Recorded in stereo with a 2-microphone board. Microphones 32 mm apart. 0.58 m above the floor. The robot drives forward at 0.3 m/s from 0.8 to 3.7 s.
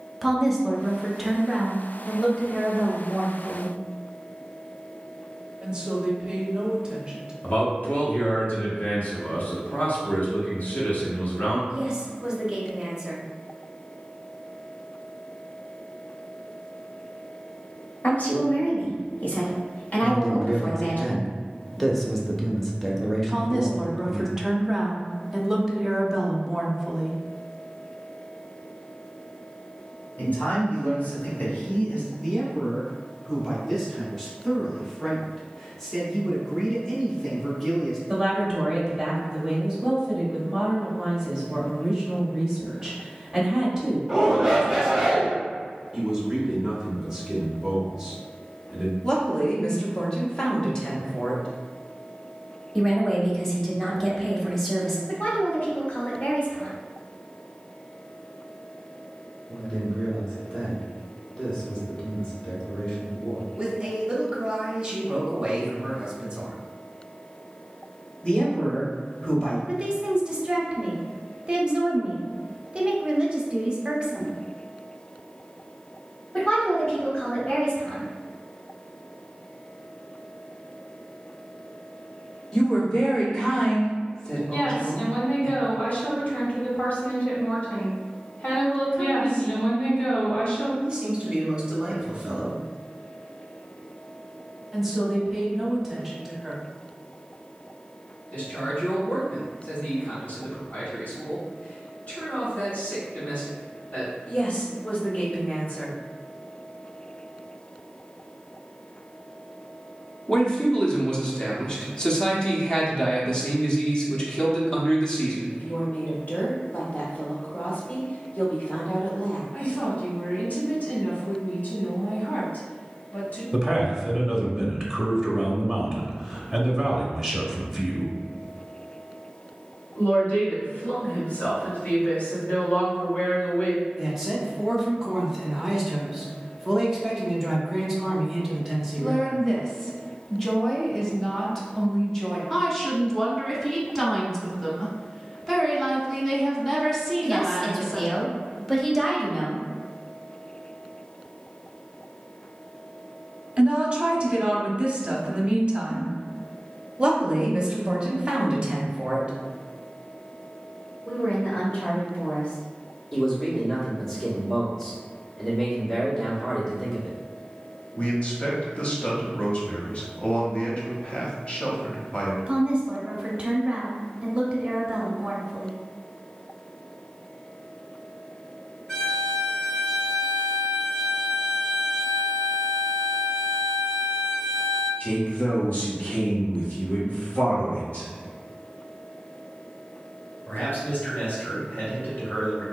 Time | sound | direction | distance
0.2 | a woman speaking | 5° right (ahead or behind) | 0.6 m
5.6 | a woman speaking | 25° right (ahead or behind) | 0.6 m
7.4 | a man speaking | 55° left (ahead or behind) | 1.2 m
11.7 | a woman speaking | 30° right (ahead or behind) | 0.8 m
18.0 | a woman speaking | 50° left (ahead or behind) | 1.0 m
20.0 | a man speaking | 5° left (ahead or behind) | 0.6 m
23.3 | a woman speaking | 15° right (ahead or behind) | 0.7 m
30.2 | a man speaking | 60° left (ahead or behind) | 1.8 m
32.2 | a man speaking | 10° left (ahead or behind) | 0.9 m
38.1 | a woman speaking | 10° right (ahead or behind) | 1.6 m
44.1 | a shout | 15° right (ahead or behind) | 1.1 m
45.9 | a man speaking | 15° right (ahead or behind) | 0.9 m
49.0 | a woman speaking | 20° left (ahead or behind) | 0.9 m
52.8 | a woman speaking | 5° left (ahead or behind) | 0.7 m
55.1 | a woman speaking | 50° left (ahead or behind) | 1.1 m
59.5 | a man speaking | 20° left (ahead or behind) | 1.5 m
63.6 | a man speaking | 25° right (ahead or behind) | 0.9 m
68.2 | a man speaking | 30° left (ahead or behind) | 1.4 m
69.7 | a woman speaking | 35° right (ahead or behind) | 0.6 m
76.3 | a woman speaking | 25° left (ahead or behind) | 1.0 m
82.5 | a woman speaking | 20° left (ahead or behind) | 1.5 m
84.5 | a woman speaking | 45° left (ahead or behind) | 1.4 m
89.0 | a woman speaking | 30° left (ahead or behind) | 1.7 m
90.8 | a man speaking | 25° right (ahead or behind) | 1.0 m
94.7 | a woman speaking | 5° right (ahead or behind) | 0.8 m
98.3 | a man speaking | 45° left (ahead or behind) | 1.4 m
104.3 | a woman speaking | 45° left (ahead or behind) | 1.5 m
110.3 | a man speaking | 25° left (ahead or behind) | 0.8 m
115.5 | a woman speaking | 55° left (ahead or behind) | 1.2 m
119.5 | a woman speaking | 50° left (ahead or behind) | 1.4 m
123.5 | a man speaking | centre (ahead or behind) | 0.6 m
129.9 | a woman speaking | 60° left (ahead or behind) | 1.8 m
134.0 | a man speaking | 10° right (ahead or behind) | 1.0 m
139.0 | a woman speaking | 10° left (ahead or behind) | 0.7 m
142.5 | a woman speaking | 10° left (ahead or behind) | 0.8 m
147.2 | a woman speaking | 5° left (ahead or behind) | 0.7 m
153.6 | a woman speaking | 40° right (ahead or behind) | 0.7 m
157.0 | a woman speaking | 35° right (ahead or behind) | 0.8 m
161.1 | a woman speaking | 50° left (ahead or behind) | 1.4 m
163.1 | a man speaking | 15° left (ahead or behind) | 1.5 m
168.0 | a man speaking | 35° left (ahead or behind) | 0.8 m
172.5 | a woman speaking | 35° right (ahead or behind) | 0.8 m
178.9 | a violin | 10° left (ahead or behind) | 1.2 m
185.0 | a man speaking | 45° left (ahead or behind) | 1.7 m
190.5 | a man speaking | 65° left (ahead or behind) | 1.9 m